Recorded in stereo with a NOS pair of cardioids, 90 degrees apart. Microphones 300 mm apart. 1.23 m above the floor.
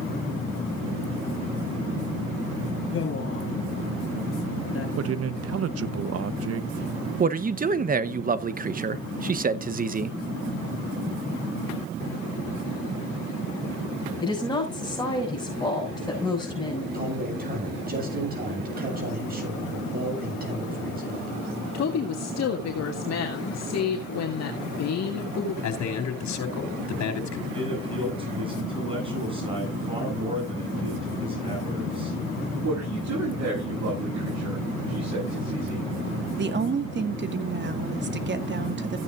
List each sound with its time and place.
2.9 s a woman speaking: 45° left, 6.5 m
5.0 s a man speaking: 50° right, 1.1 m
7.2 s a man speaking: 30° right, 1.0 m
14.2 s a woman speaking: 10° left, 6.5 m
16.9 s a man speaking: 30° right, 8.5 m
21.7 s a woman speaking: 60° left, 1.9 m
25.6 s a man speaking: 65° left, 3.5 m
27.5 s a man speaking: 20° right, 10 m
32.6 s a man speaking: 65° right, 9.5 m
36.4 s a woman speaking: 35° right, 2 m